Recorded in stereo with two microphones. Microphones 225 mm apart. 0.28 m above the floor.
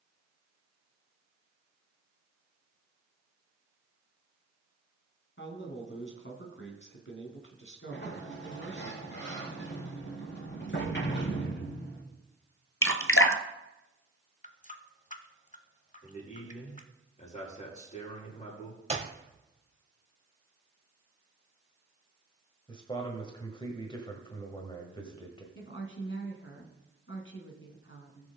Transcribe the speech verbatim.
How little those clever Greeks had been able to discover in In the evening, as I sat staring at my book, this bottom was completely different from the one I had visited. If Archie married her, Archie would be the paladin.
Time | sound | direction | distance
5.4 | a man speaking | 60° left (ahead or behind) | 2.5 m
7.9 | a sliding door | 55° left (ahead or behind) | 3.5 m
12.8 | dripping | 70° left (ahead or behind) | 0.8 m
14.4 | a running tap | 35° left (ahead or behind) | 0.8 m
16.0 | a man speaking | 30° left (ahead or behind) | 4.5 m
18.9 | a clap | 30° right (ahead or behind) | 1.3 m
22.7 | a man speaking | 20° left (ahead or behind) | 1.5 m
25.6 | a woman speaking | 60° left (ahead or behind) | 2.5 m